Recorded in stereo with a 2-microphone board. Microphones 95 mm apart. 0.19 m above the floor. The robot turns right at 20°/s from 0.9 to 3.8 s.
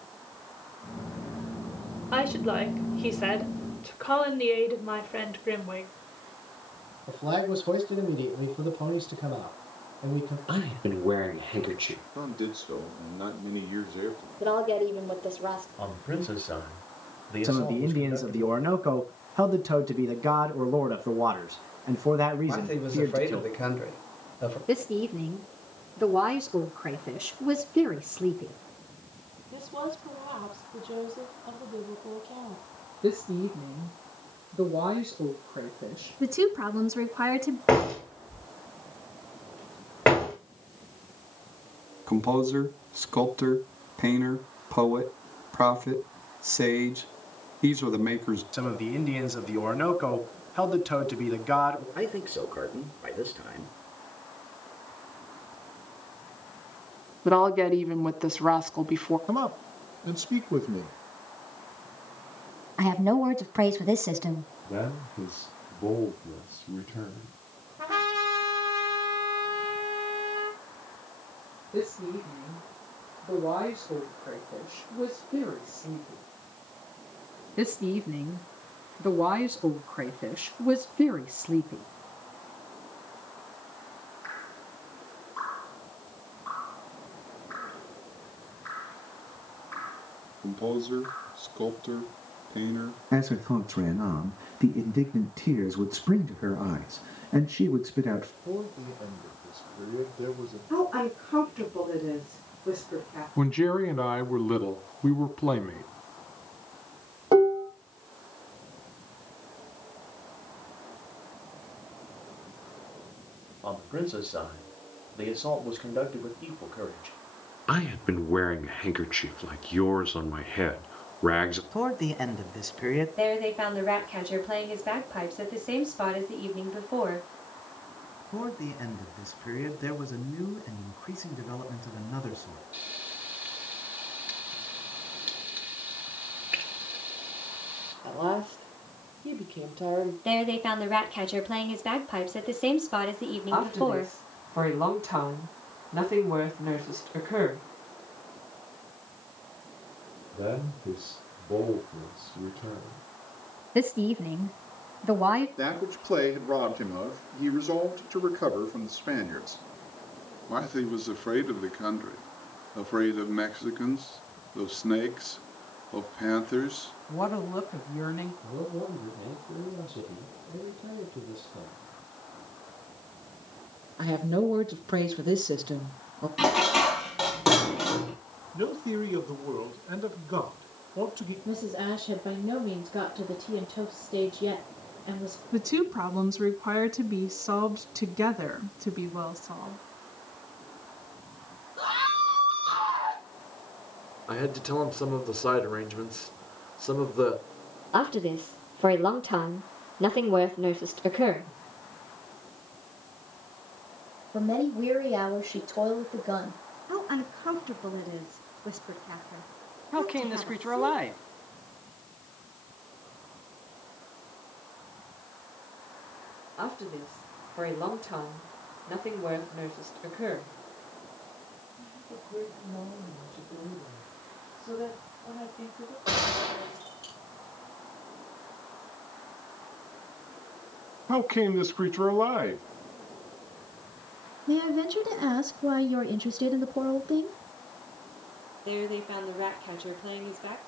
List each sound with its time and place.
2.1 s a woman speaking: 20° right, 3.5 m; by 5.9 s 15° left, 3.5 m
7.1 s a man speaking: 60° right (ahead or behind), 5.5 m
10.5 s a man speaking: 65° right (ahead or behind), 4 m
12.2 s a man speaking: 60° right (ahead or behind), 3 m
14.4 s a woman speaking: 75° right (ahead or behind), 5 m
15.8 s a man speaking: 20° left (ahead or behind), 3.5 m
17.4 s a man speaking: 40° right (ahead or behind), 1.3 m
22.5 s a man speaking: 15° left (ahead or behind), 4.5 m
24.7 s a woman speaking: 10° right (ahead or behind), 1.6 m
29.5 s a woman speaking: 70° right (ahead or behind), 7 m
33.0 s a woman speaking: 65° right (ahead or behind), 2.5 m
36.2 s a woman speaking: 30° right (ahead or behind), 1.9 m
37.7 s a door slam: 5° left (ahead or behind), 9 m
42.1 s a man speaking: 30° right (ahead or behind), 1.6 m
48.5 s a man speaking: centre (ahead or behind), 2.0 m
52.0 s a man speaking: 20° right (ahead or behind), 2.5 m
57.2 s a woman speaking: 10° right (ahead or behind), 1.2 m
59.3 s a man speaking: 40° right (ahead or behind), 1.4 m
62.8 s a woman speaking: 30° right (ahead or behind), 1.4 m
64.7 s a man speaking: 20° left (ahead or behind), 10 m
67.8 s a trumpet: 40° right (ahead or behind), 4.5 m
71.7 s a woman speaking: 20° right (ahead or behind), 6.5 m
77.6 s a woman speaking: 15° right (ahead or behind), 1.2 m
84.2 s dripping: 25° left (ahead or behind), 5.5 m
90.4 s a man speaking: 60° right (ahead or behind), 2.5 m
93.1 s a man speaking: 35° right (ahead or behind), 1.5 m
98.5 s a man speaking: 65° right (ahead or behind), 4 m
100.7 s a woman speaking: 10° right (ahead or behind), 9 m
103.4 s a man speaking: 10° left (ahead or behind), 1.1 m
107.3 s dishes clattering: 60° right (ahead or behind), 2.5 m
113.6 s a man speaking: 15° right (ahead or behind), 6.5 m
117.7 s a man speaking: 10° left (ahead or behind), 2.0 m
121.7 s a man speaking: 5° left (ahead or behind), 1.3 m
123.2 s a woman speaking: 10° right (ahead or behind), 8.5 m
128.3 s a man speaking: 25° left (ahead or behind), 3 m
132.7 s frying: 20° right (ahead or behind), 3 m
138.0 s a woman speaking: 75° right (ahead or behind), 4.5 m
140.2 s a woman speaking: 10° right (ahead or behind), 4.5 m
143.5 s a woman speaking: 30° right (ahead or behind), 9 m
150.3 s a man speaking: 60° right (ahead or behind), 4.5 m
153.8 s a woman speaking: 20° right (ahead or behind), 1.0 m
155.6 s a man speaking: 40° right (ahead or behind), 2.5 m
160.5 s a man speaking: centre (ahead or behind), 2 m
167.1 s a woman speaking: 30° left (ahead or behind), 1.4 m
168.4 s a man speaking: 55° right (ahead or behind), 5.5 m
174.0 s a woman speaking: 55° right (ahead or behind), 2.5 m
176.4 s dishes clattering: 5° right (ahead or behind), 3 m
178.5 s a man speaking: 50° right (ahead or behind), 2.5 m
181.4 s a woman speaking: 55° right (ahead or behind), 3.5 m
185.5 s a woman speaking: 40° right (ahead or behind), 1.6 m
191.8 s a scream: 60° right (ahead or behind), 6 m
194.3 s a man speaking: 10° left (ahead or behind), 2.5 m
197.9 s a woman speaking: 75° right (ahead or behind), 3.5 m
204.3 s a woman speaking: 35° right (ahead or behind), 7.5 m
206.9 s a woman speaking: 55° right (ahead or behind), 2.5 m
209.9 s a man speaking: 15° right (ahead or behind), 1.1 m
216.6 s a woman speaking: 30° right (ahead or behind), 4.5 m
221.8 s a woman speaking: 5° right (ahead or behind), 9 m
226.1 s a gunshot: 45° right (ahead or behind), 6.5 m
231.1 s a man speaking: 30° right (ahead or behind), 1.5 m
234.5 s a woman speaking: 50° right (ahead or behind), 2 m
238.7 s a woman speaking: 70° right (ahead or behind), 4 m